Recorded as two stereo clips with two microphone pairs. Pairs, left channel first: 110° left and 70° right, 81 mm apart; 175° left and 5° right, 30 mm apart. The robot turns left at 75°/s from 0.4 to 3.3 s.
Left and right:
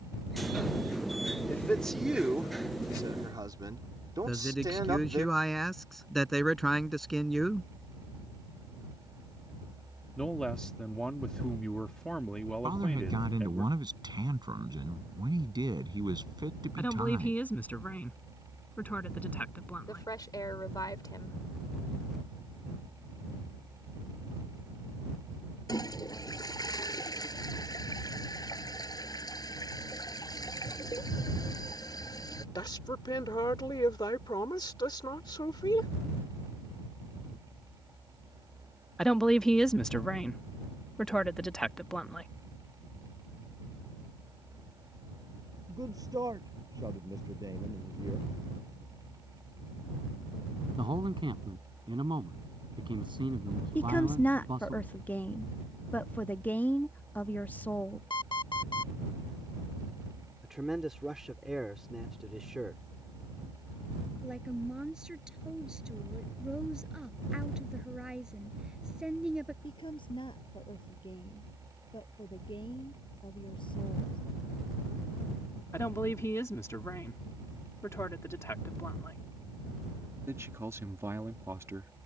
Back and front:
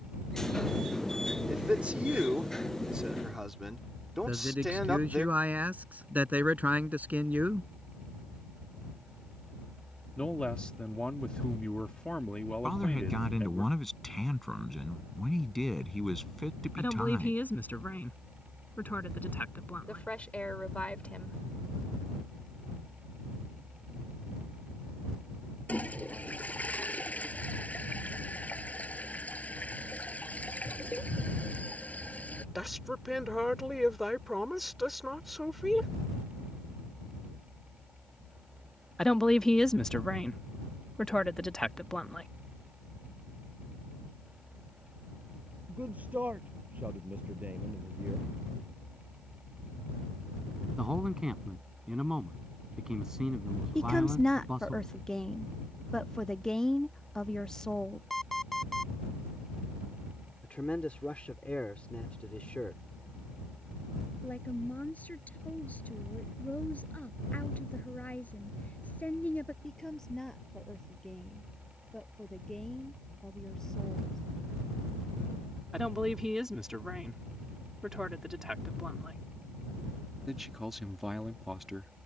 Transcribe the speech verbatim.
"If it's you," said her husband, "don't Does it stand up excuse there." you, I asks, that they were trying to skin you? No less than one with whom you were formerly well Father acquainted. Father had got into Edward. one of his tantrums, and when he did, he was fit to be I don't tied. believe he is Mister Vrain, retorted the detective bluntly. The fresh air revived him. "Dost repent heartily of thy promise, dost not, Sophie?" I don't believe he is Mister Vrain, retorted the detective bluntly. "Good start," shouted Mister Damon in his ear. The whole encampment, in a moment, became a scene of the most He violent, comes not bustle. for earthly gain, but for the gain of your soul. A tremendous rush of air snatched at his shirt. Like a monster toadstool, it rose up out of the horizon, sending up a... He comes not for earthly gain, but for the gain of your souls. I don't believe he is Mister Vrain, retorted the detective bluntly. Then she calls him vile impostor,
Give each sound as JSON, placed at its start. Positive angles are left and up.
{"t": 1.5, "sound": "a man speaking", "azimuth_deg": 55}
{"t": 4.3, "sound": "a man speaking", "azimuth_deg": 20}
{"t": 10.2, "sound": "a man speaking", "azimuth_deg": 180}
{"t": 12.6, "sound": "a man speaking", "azimuth_deg": -100}
{"t": 16.8, "sound": "a woman speaking", "azimuth_deg": 180}
{"t": 19.9, "sound": "a woman speaking", "azimuth_deg": 140}
{"t": 25.7, "sound": "a toilet flushing", "azimuth_deg": 145}
{"t": 32.5, "sound": "a woman speaking", "azimuth_deg": 80}
{"t": 39.0, "sound": "a woman speaking", "azimuth_deg": 175}
{"t": 45.7, "sound": "a man speaking", "azimuth_deg": -30}
{"t": 50.8, "sound": "a man speaking", "azimuth_deg": -75}
{"t": 53.8, "sound": "a woman speaking", "azimuth_deg": 145}
{"t": 58.1, "sound": "an alarm clock", "azimuth_deg": 95}
{"t": 60.4, "sound": "a man speaking", "azimuth_deg": -160}
{"t": 64.2, "sound": "a woman speaking", "azimuth_deg": -155}
{"t": 69.6, "sound": "a woman speaking", "azimuth_deg": 105}
{"t": 75.7, "sound": "a woman speaking", "azimuth_deg": 65}
{"t": 80.3, "sound": "a man speaking", "azimuth_deg": -85}